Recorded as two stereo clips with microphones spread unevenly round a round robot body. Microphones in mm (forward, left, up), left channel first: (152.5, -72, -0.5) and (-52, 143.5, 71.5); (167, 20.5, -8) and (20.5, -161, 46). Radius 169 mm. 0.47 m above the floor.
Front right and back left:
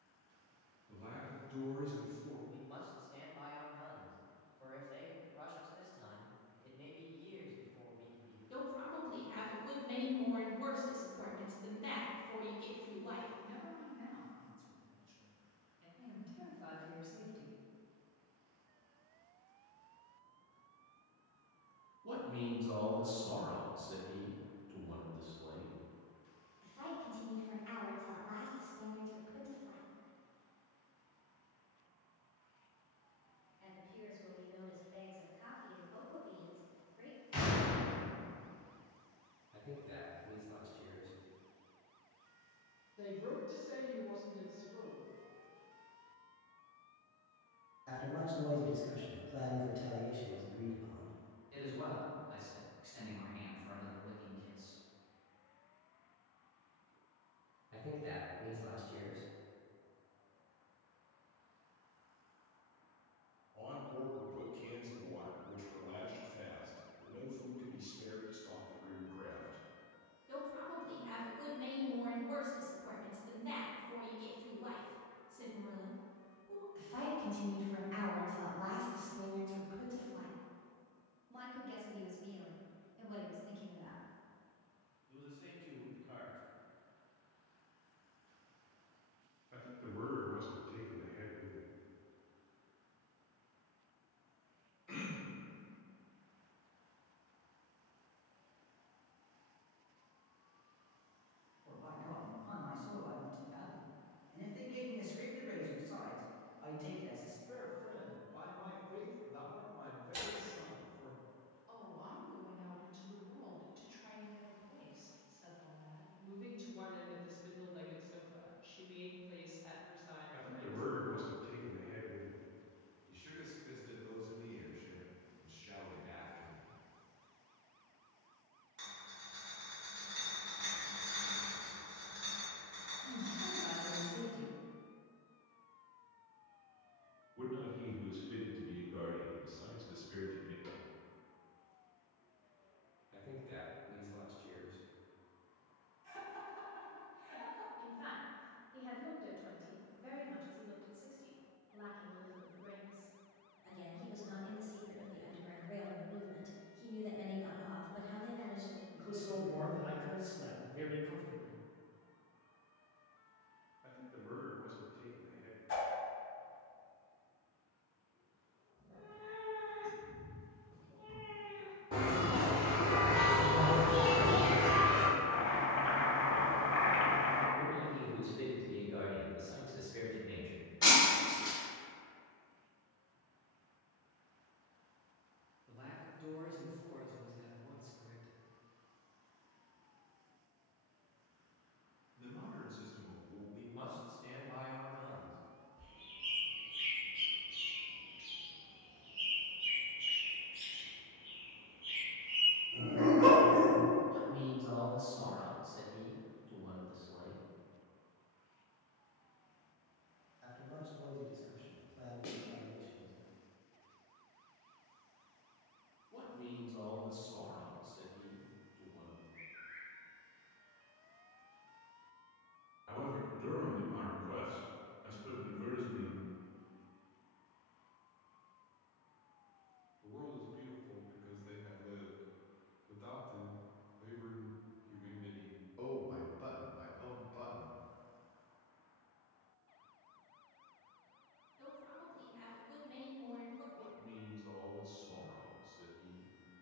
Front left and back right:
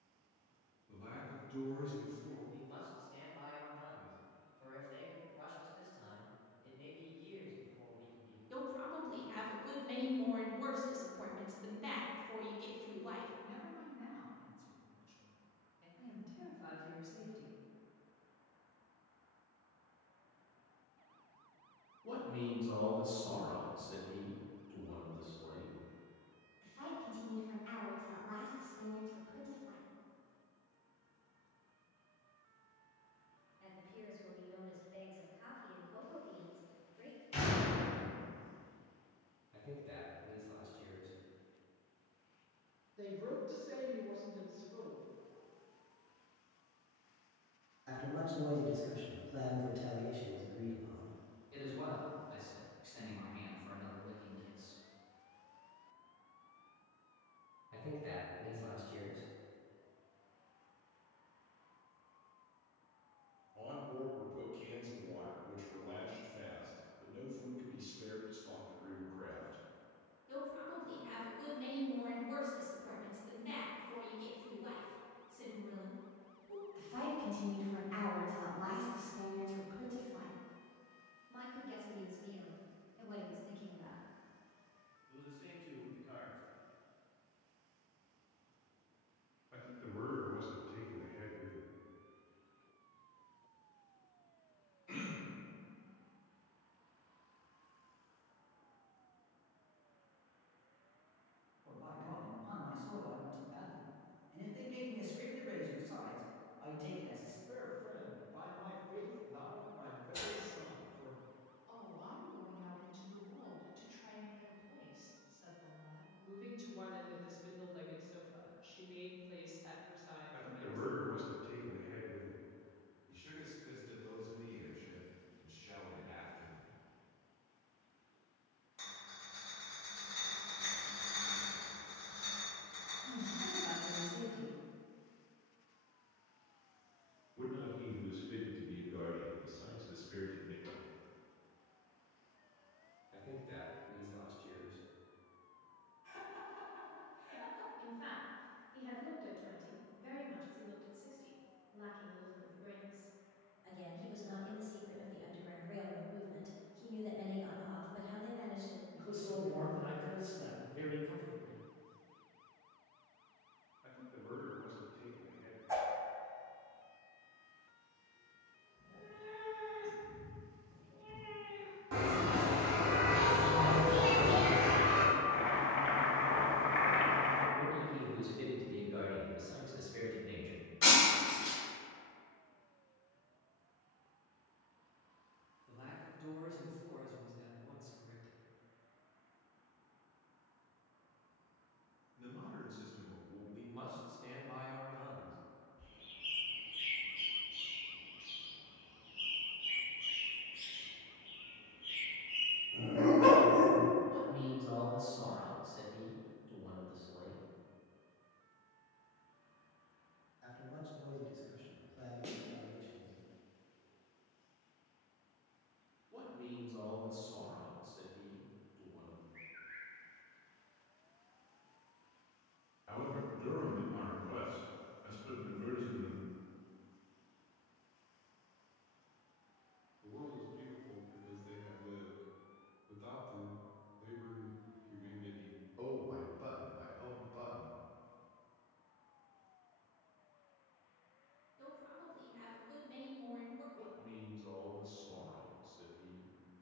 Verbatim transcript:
Lock doors before. We must stand by our guns, for if they rush us this time, it may be years before we can be. You'll probably have a good many more and worse disappointments than that before you get through life. Never mind now, answered the Minister. I am terrified for your safety. What means all the sorrow? Said he to one of the slain. The fight continued for an hour till at last the Spaniards were put to flight. At the piers will be noticed bags of coffee and cocoa beans. Great. I think that, at least last year's. They wrote to say you wasn't in school. After much noisy discussion, a plan of retaliation was agreed upon. It is well, I said, extending my hand for another licking kiss. I think that, at least last year's. On board were put cans of water, which were lashed fast, for no food could be spared to stock the rear craft. You'll probably have a good many more and worse disappointments than that before you get through life, said Merlin. The fight continued for an hour till at last the Spaniards were put to flight. One could guess what he was feeling, and what he was thinking about. It was the same, too, with the cards. I think the murderer must have taken the head with him. For by God and upon my soul I want him badly. And if they gave me a scrape to razor besides, I'd take it as a... Fair friend, by my faith, thou art my very son, for... Oh, I'm going out into the world to try a better place, said the lad. Moving to one end of the spindle-legged sofa, she made place at her side. I think the murderer must have taken the head with him. He shook his fist at those in the airship and shouted after them. I am terrified for your safety. Would not he who is fitted to be a guardian, besides the spirited Nicol? I think that, at least last year's. In fact, he had looked at twenty, very much as he looked at sixty, lacking a little of grace. Again, he was not in the secret of the Underground Railroad movement. He knew that many got off, but how they managed it... It was so warm that I could have slept very comfortably. I think the murderer must have taken the head with him. Would not he who is fitted to be a guardian, besides the spirited nature? The lack of doors and floors was at once corrected. The modern system of war... We must stand by our guns. What means all the sorrow? Said he to one of the slain. After much noisy discussion, a plan of retaliation was agreed. What means all the sorrow? Said he to one of them. However, Durham did not request. I stood diversely. The world is beautiful because they have lived. Adopted, laboring, humanity. Oh, my button, my own button. You'll probably have a good many more and worse. What means all the sorrow? Said he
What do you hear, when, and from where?
0.9 s a man speaking: 75° left, 1.4 m
2.5 s a man speaking: 40° left, 1.9 m
8.5 s a woman speaking: 20° right, 0.8 m
13.4 s a woman speaking: 95° left, 0.8 m
16.0 s a woman speaking: 50° left, 0.7 m
22.0 s a man speaking: 110° left, 1.1 m
26.6 s a woman speaking: 45° left, 1.6 m
33.6 s a woman speaking: 160° right, 1.2 m
37.3 s an explosion: 10° left, 1.6 m
39.5 s a man speaking: 160° right, 1.3 m
43.0 s a woman speaking: 90° right, 0.9 m
47.9 s a man speaking: 145° right, 0.9 m
51.5 s a man speaking: 95° left, 1.5 m
57.7 s a man speaking: 175° right, 1.1 m
63.5 s a man speaking: 145° right, 0.9 m
70.3 s a woman speaking: 50° left, 1.7 m
76.8 s a woman speaking: 80° left, 1.6 m
81.3 s a woman speaking: 60° left, 0.8 m
85.1 s a man speaking: 45° left, 1.0 m
89.5 s a man speaking: 85° left, 0.7 m
94.9 s throat clearing: 30° left, 1.4 m
101.7 s a man speaking: 60° right, 1.1 m
107.5 s a man speaking: 30° right, 0.9 m
110.1 s tearing paper: 125° left, 0.7 m
111.7 s a woman speaking: 70° left, 1.4 m
116.2 s a woman speaking: 10° right, 0.7 m
120.3 s a man speaking: 65° left, 0.9 m
123.1 s a man speaking: 145° left, 0.8 m
128.8 s a rattle: 80° left, 0.9 m
133.0 s a woman speaking: 45° left, 2.0 m
137.4 s a man speaking: 65° left, 2.0 m
140.6 s a cupboard door: 105° left, 1.5 m
143.1 s a man speaking: 90° left, 1.8 m
146.0 s laughter: 125° left, 1.3 m
147.8 s a woman speaking: 35° left, 1.6 m
153.6 s a woman speaking: 5° left, 1.1 m
158.9 s a man speaking: 30° left, 1.0 m
163.8 s a man speaking: 30° left, 0.7 m
165.7 s a whoosh: 40° right, 0.5 m
168.8 s a cat meowing: 50° left, 1.0 m
171.9 s a bell: 145° right, 0.6 m
175.2 s boiling: 5° left, 0.6 m
177.6 s a man speaking: 120° right, 0.7 m
180.8 s breaking glass: 25° left, 1.2 m
185.7 s a man speaking: 25° left, 0.9 m
192.2 s a man speaking: 70° left, 0.9 m
193.5 s a man speaking: 20° right, 0.9 m
195.8 s a bird: 130° left, 0.7 m
202.7 s a dog barking: 80° left, 1.4 m
204.1 s a man speaking: 110° left, 1.4 m
210.4 s a man speaking: 80° left, 1.7 m
212.2 s a snare drum: 60° right, 0.6 m
216.1 s a man speaking: 35° right, 0.8 m
219.3 s a bird: 25° right, 0.8 m
222.9 s a man speaking: 50° left, 1.8 m
230.0 s a man speaking: 80° right, 0.9 m
235.8 s a man speaking: 30° right, 0.7 m
241.6 s a woman speaking: 110° right, 1.4 m
243.7 s a man speaking: 55° right, 1.4 m